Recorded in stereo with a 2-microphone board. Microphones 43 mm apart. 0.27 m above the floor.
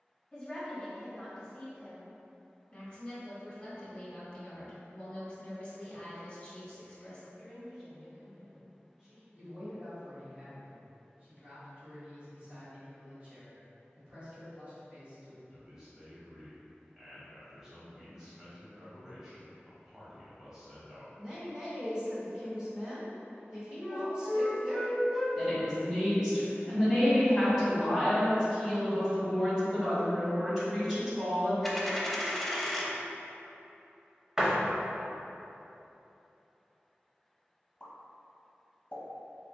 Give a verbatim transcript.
His reckoning had not deceived him. Maxinet looked reflectively about the yard, while Noakes nervously eyed his chief's expressive "You're interesting me. Come here. She..." He waited up for a avenue. She dropped to her knees beside the invalid chair and pressed her flushed face to it. To this they agreed, and after some weeks spent in preparation, a party was sent out. "Nay, nay," said the king's men. "If he won't stick there..." Then it was the Navy's turn, and the Navy had to lie on its keel above the boards of the bugger in order to reach its ball and...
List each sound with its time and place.
0.3 s a woman speaking: 10° left (ahead or behind), 1.9 m
2.7 s a woman speaking: 20° left (ahead or behind), 1.1 m
7.4 s a woman speaking: 15° right (ahead or behind), 1.6 m
9.3 s a man speaking: 30° right (ahead or behind), 1.7 m
15.5 s a man speaking: 10° right (ahead or behind), 1.2 m
21.2 s a woman speaking: 20° right (ahead or behind), 1.2 m
23.8 s a flute: 10° left (ahead or behind), 0.8 m
25.4 s a woman speaking: 15° right (ahead or behind), 1.9 m
31.6 s a dropped coin: 5° left (ahead or behind), 0.5 m
34.4 s a door slam: 15° right (ahead or behind), 0.6 m
37.8 s a pop: 30° left (ahead or behind), 1.1 m